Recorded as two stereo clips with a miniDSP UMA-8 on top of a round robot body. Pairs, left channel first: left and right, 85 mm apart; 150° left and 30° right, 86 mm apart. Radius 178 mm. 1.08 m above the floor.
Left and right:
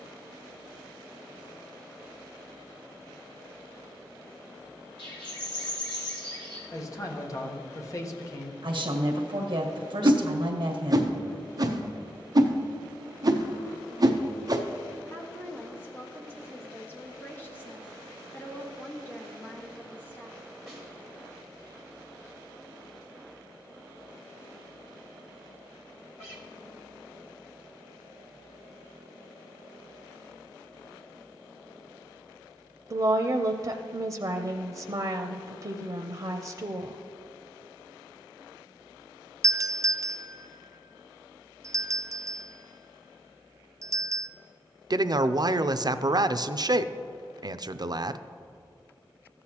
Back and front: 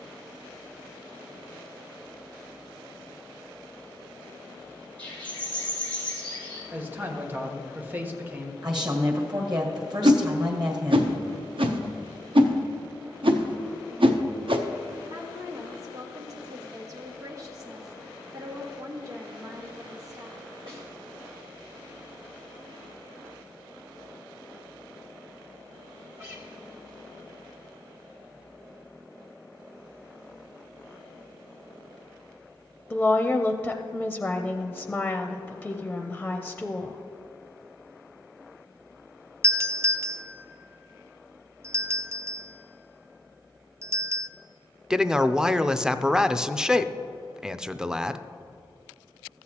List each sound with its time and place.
5.0 s a bird: 75° left, 3 m
6.7 s a man speaking: 40° left, 1.2 m
8.6 s a woman speaking: 65° right, 1.6 m
10.0 s a whoosh: 45° right, 0.7 m
15.1 s a woman speaking: 25° left, 1.4 m
20.7 s a snare drum: 5° right, 2.5 m
26.2 s a guitar: 30° left, 0.9 m
32.9 s a woman speaking: 130° right, 0.6 m
39.4 s a doorbell: 70° right, 0.6 m
44.9 s a man speaking: 110° right, 0.5 m